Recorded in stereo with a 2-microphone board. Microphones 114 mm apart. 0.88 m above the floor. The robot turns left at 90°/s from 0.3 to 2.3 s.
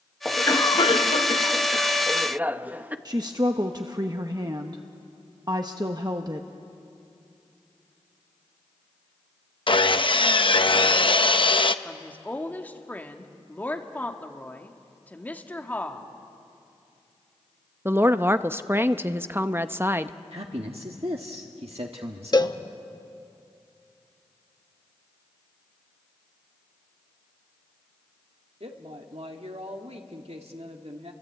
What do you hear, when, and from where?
0.2 s a cough: 165° left, 0.9 m; by 3.0 s 15° right, 0.9 m
3.0 s a woman speaking: 40° right (ahead or behind), 1.0 m
9.7 s sawing: 50° left (ahead or behind), 0.6 m
11.8 s a woman speaking: 15° left (ahead or behind), 1.7 m
17.9 s a woman speaking: 20° right (ahead or behind), 0.6 m
20.3 s a man speaking: 65° right (ahead or behind), 1.4 m
22.3 s a cowbell: 40° left (ahead or behind), 0.8 m
28.6 s a woman speaking: 70° right (ahead or behind), 2 m